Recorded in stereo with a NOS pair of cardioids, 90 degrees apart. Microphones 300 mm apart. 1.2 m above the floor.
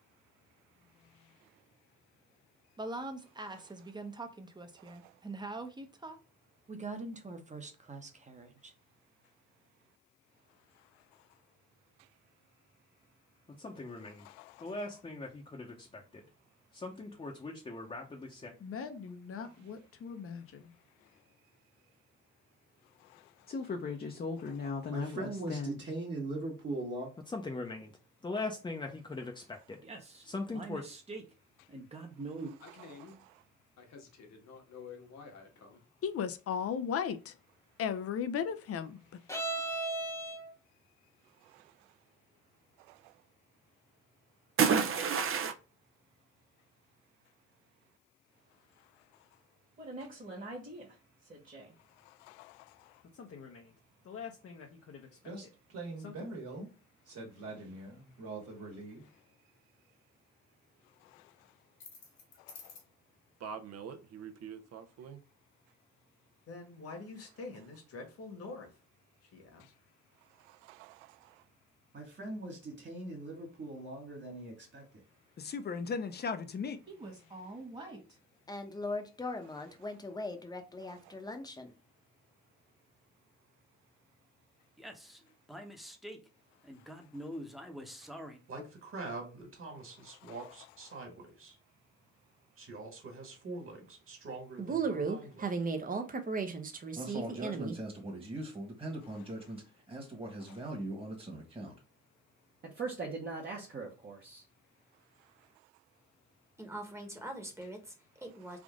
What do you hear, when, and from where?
2.8 s a woman speaking: 15° right, 0.7 m
6.7 s a woman speaking: 25° right, 0.9 m
13.5 s a man speaking: 20° left, 0.9 m
18.6 s a woman speaking: 50° left, 0.8 m
23.5 s a woman speaking: 35° left, 0.7 m
24.9 s a man speaking: 40° right, 1.3 m
27.2 s a man speaking: 15° left, 0.6 m
29.8 s a man speaking: 20° right, 0.8 m
32.6 s a man speaking: 65° left, 1.4 m
36.0 s a woman speaking: 55° left, 0.6 m
39.3 s a violin: 10° left, 1.2 m
44.6 s a splash: 45° right, 0.6 m
49.8 s a woman speaking: 30° right, 1.5 m
53.0 s a man speaking: 50° left, 0.8 m
55.2 s a man speaking: 55° right, 1.5 m
61.8 s keys jangling: 65° left, 2.0 m
63.4 s a man speaking: 60° right, 0.8 m
66.5 s a man speaking: 55° left, 1.5 m
71.9 s a man speaking: 40° right, 1.9 m
75.4 s a woman speaking: 35° left, 0.7 m
76.9 s a woman speaking: 20° right, 1.4 m
78.5 s a woman speaking: 15° left, 0.8 m
84.8 s a man speaking: straight ahead, 0.9 m
88.5 s a man speaking: 45° right, 1.8 m
94.6 s a woman speaking: 30° right, 0.7 m
97.0 s a man speaking: 20° right, 1.3 m
102.6 s a man speaking: 35° right, 0.9 m
106.6 s a woman speaking: 10° right, 1.1 m